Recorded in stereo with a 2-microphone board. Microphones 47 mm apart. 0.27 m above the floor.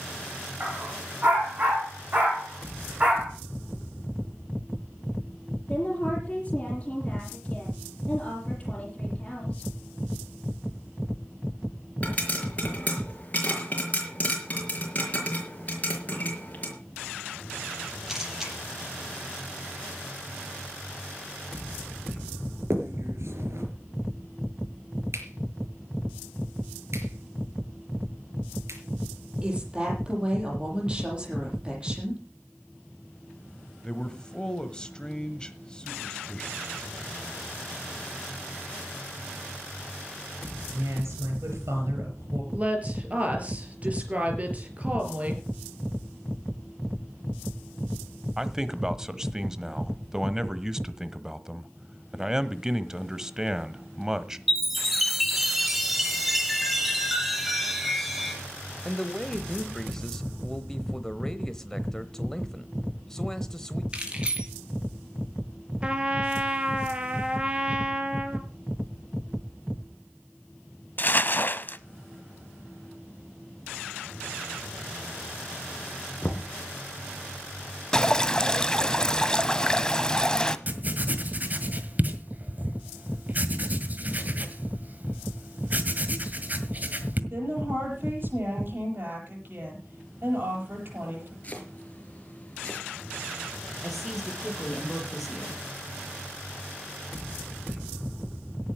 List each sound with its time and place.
0.6 s a dog barking: 35° right (ahead or behind), 7 m; by 3.3 s 25° right (ahead or behind), 7 m
5.7 s a woman speaking: 25° left (ahead or behind), 10 m
12.0 s a pop: 30° left (ahead or behind), 5.5 m
18.1 s a camera shutter: 5° right (ahead or behind), 9 m
22.7 s a finger snap: 70° right (ahead or behind), 4 m
29.4 s a woman speaking: 20° right (ahead or behind), 9 m
33.8 s a man speaking: 20° left (ahead or behind), 1.3 m
40.7 s a woman speaking: 70° right (ahead or behind), 5.5 m
42.5 s a woman speaking: 30° right (ahead or behind), 4.5 m
48.4 s a man speaking: 15° right (ahead or behind), 1.2 m
54.5 s a chime: centre (ahead or behind), 3.5 m
58.9 s a man speaking: 10° left (ahead or behind), 1.0 m
63.9 s keys jangling: 25° right (ahead or behind), 4 m
65.8 s a trumpet: 20° right (ahead or behind), 1.5 m
71.0 s crumpling: 45° left (ahead or behind), 0.7 m
76.2 s knocking: 20° left (ahead or behind), 2.5 m
77.9 s dripping: 15° left (ahead or behind), 0.9 m
80.7 s writing: 40° right (ahead or behind), 1.8 m
87.3 s a woman speaking: 50° right (ahead or behind), 8.5 m
91.4 s chopping: 30° left (ahead or behind), 3.5 m
93.8 s a woman speaking: 5° left (ahead or behind), 6.5 m